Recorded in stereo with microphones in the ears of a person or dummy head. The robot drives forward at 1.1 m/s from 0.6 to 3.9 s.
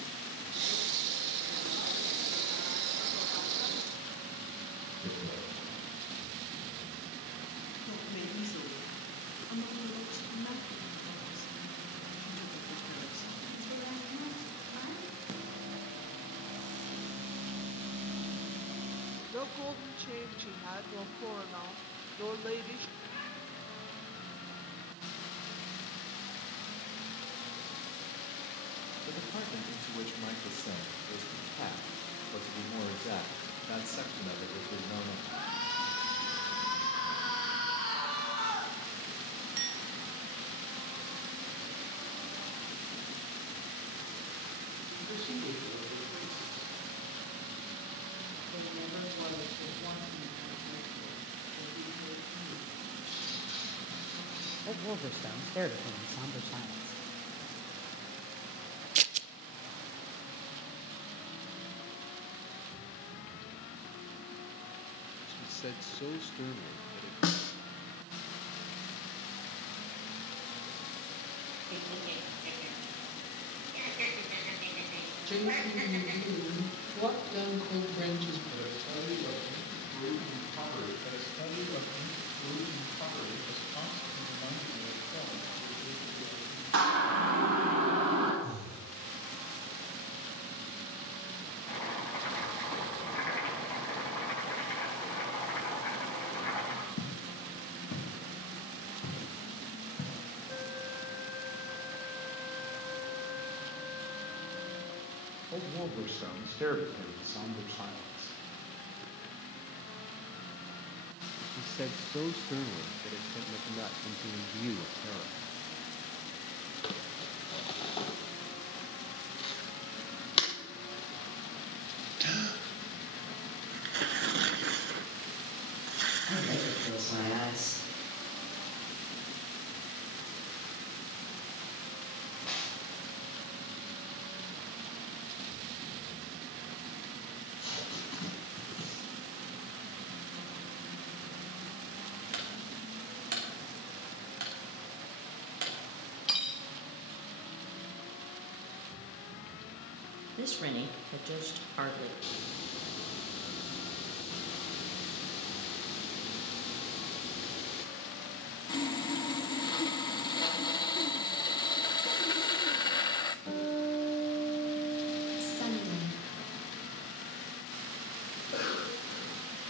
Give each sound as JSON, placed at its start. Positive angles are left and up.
{"t": 5.0, "sound": "laughter", "side_deg": -10, "distance_m": 8.0}
{"t": 7.8, "sound": "a woman speaking", "side_deg": 65, "distance_m": 2.5}
{"t": 13.5, "sound": "a woman speaking", "side_deg": -65, "distance_m": 3.5}
{"t": 15.3, "sound": "a microwave", "side_deg": -40, "distance_m": 1.5}
{"t": 19.3, "sound": "a woman speaking", "side_deg": -5, "distance_m": 0.8}
{"t": 23.0, "sound": "a cat meowing", "side_deg": 25, "distance_m": 3.5}
{"t": 29.1, "sound": "a man speaking", "side_deg": 40, "distance_m": 1.7}
{"t": 35.3, "sound": "a shout", "side_deg": -35, "distance_m": 7.5}
{"t": 39.6, "sound": "a clink", "side_deg": -65, "distance_m": 1.4}
{"t": 44.9, "sound": "a man speaking", "side_deg": -50, "distance_m": 4.0}
{"t": 48.5, "sound": "a woman speaking", "side_deg": -70, "distance_m": 3.5}
{"t": 53.1, "sound": "dripping", "side_deg": -40, "distance_m": 5.0}
{"t": 54.7, "sound": "a man speaking", "side_deg": -15, "distance_m": 0.7}
{"t": 59.0, "sound": "scissors", "side_deg": -35, "distance_m": 0.6}
{"t": 65.2, "sound": "a man speaking", "side_deg": 25, "distance_m": 0.6}
{"t": 67.2, "sound": "a snare drum", "side_deg": 65, "distance_m": 1.2}
{"t": 71.7, "sound": "laughter", "side_deg": -45, "distance_m": 3.0}
{"t": 75.3, "sound": "a woman speaking", "side_deg": 5, "distance_m": 5.5}
{"t": 78.5, "sound": "a man speaking", "side_deg": -25, "distance_m": 6.0}
{"t": 81.0, "sound": "a man speaking", "side_deg": 40, "distance_m": 6.5}
{"t": 86.7, "sound": "a siren", "side_deg": -65, "distance_m": 3.5}
{"t": 88.4, "sound": "breathing", "side_deg": -35, "distance_m": 4.0}
{"t": 91.7, "sound": "chopping", "side_deg": 20, "distance_m": 7.0}
{"t": 97.0, "sound": "footsteps", "side_deg": 55, "distance_m": 2.5}
{"t": 100.5, "sound": "a flute", "side_deg": 0, "distance_m": 8.0}
{"t": 105.5, "sound": "a man speaking", "side_deg": -15, "distance_m": 1.7}
{"t": 111.4, "sound": "a man speaking", "side_deg": 0, "distance_m": 0.5}
{"t": 116.8, "sound": "crumpling", "side_deg": 20, "distance_m": 1.1}
{"t": 122.2, "sound": "a gasp", "side_deg": -45, "distance_m": 1.8}
{"t": 123.7, "sound": "tearing paper", "side_deg": -55, "distance_m": 0.7}
{"t": 126.3, "sound": "a man speaking", "side_deg": -30, "distance_m": 7.0}
{"t": 132.4, "sound": "a crack", "side_deg": 10, "distance_m": 3.0}
{"t": 137.3, "sound": "tape being pulled", "side_deg": 20, "distance_m": 5.0}
{"t": 142.3, "sound": "a clunk", "side_deg": -55, "distance_m": 3.0}
{"t": 146.3, "sound": "cutlery clinking", "side_deg": -5, "distance_m": 1.1}
{"t": 150.4, "sound": "a woman speaking", "side_deg": -65, "distance_m": 1.7}
{"t": 152.2, "sound": "a hiss", "side_deg": 40, "distance_m": 1.8}
{"t": 158.7, "sound": "sawing", "side_deg": 20, "distance_m": 0.5}
{"t": 163.4, "sound": "a guitar", "side_deg": 15, "distance_m": 6.5}
{"t": 165.4, "sound": "a woman speaking", "side_deg": 40, "distance_m": 4.0}
{"t": 168.4, "sound": "a cough", "side_deg": 45, "distance_m": 0.9}